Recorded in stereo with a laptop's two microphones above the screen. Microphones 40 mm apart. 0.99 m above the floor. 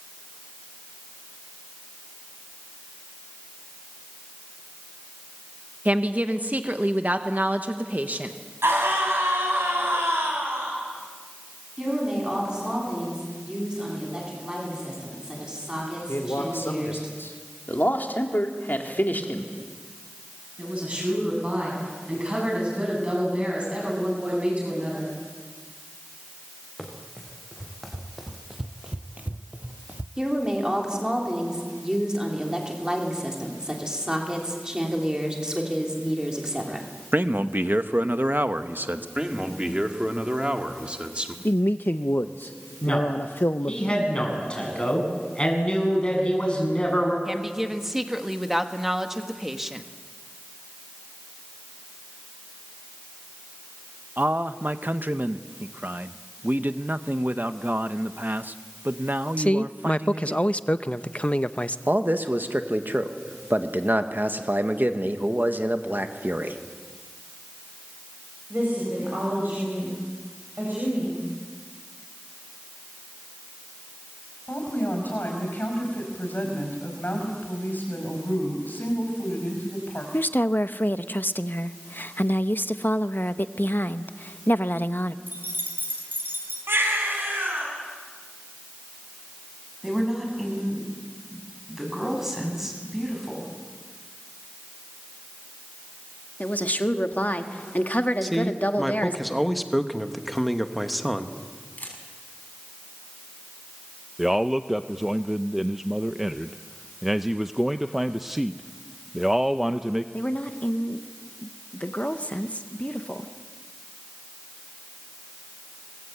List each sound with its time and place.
5.8 s a woman speaking: 45° right (ahead or behind), 0.9 m
8.6 s a scream: 85° right, 9 m
11.8 s a woman speaking: 25° right (ahead or behind), 9 m
16.1 s a man speaking: 75° left (ahead or behind), 3 m
17.7 s a man speaking: 55° left (ahead or behind), 2.5 m
20.6 s a woman speaking: 35° right (ahead or behind), 9 m
26.8 s running footsteps: 5° left (ahead or behind), 4 m; by 30.1 s 40° right (ahead or behind), 1.7 m
30.2 s a woman speaking: 20° right (ahead or behind), 3 m
37.1 s a man speaking: 60° right (ahead or behind), 0.9 m
39.1 s a man speaking: 30° right (ahead or behind), 1.7 m
41.5 s a man speaking: 60° left (ahead or behind), 0.5 m
42.8 s a man speaking: 30° left (ahead or behind), 8 m
47.2 s a woman speaking: 15° right (ahead or behind), 1.2 m
54.2 s a man speaking: 50° right (ahead or behind), 0.9 m
59.4 s a man speaking: 35° left (ahead or behind), 0.8 m
61.9 s a man speaking: 55° right (ahead or behind), 1.3 m
68.5 s a woman speaking: 60° right (ahead or behind), 6 m
74.5 s a woman speaking: 45° left (ahead or behind), 5.5 m
80.1 s a woman speaking: 55° left (ahead or behind), 0.7 m
85.3 s keys jangling: 60° right (ahead or behind), 6 m
86.7 s a baby crying: 65° right (ahead or behind), 6.5 m
89.8 s a woman speaking: 10° right (ahead or behind), 8.5 m
96.4 s a woman speaking: 40° left (ahead or behind), 1.4 m
98.2 s a man speaking: centre (ahead or behind), 1.0 m
101.8 s a camera shutter: 50° left (ahead or behind), 7 m
104.2 s a man speaking: 5° right (ahead or behind), 0.7 m
110.1 s a woman speaking: 35° left (ahead or behind), 1.1 m